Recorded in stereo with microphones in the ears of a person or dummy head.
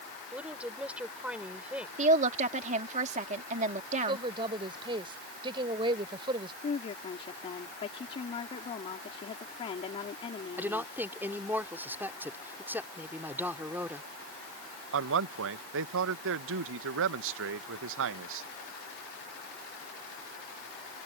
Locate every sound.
0.3 s a woman speaking: 5° right (ahead or behind)
2.0 s a woman speaking: 40° right (ahead or behind)
4.1 s a woman speaking: 30° right (ahead or behind)
6.6 s a woman speaking: 35° left (ahead or behind)
10.6 s a woman speaking: 10° right (ahead or behind)
14.9 s a man speaking: 70° right (ahead or behind)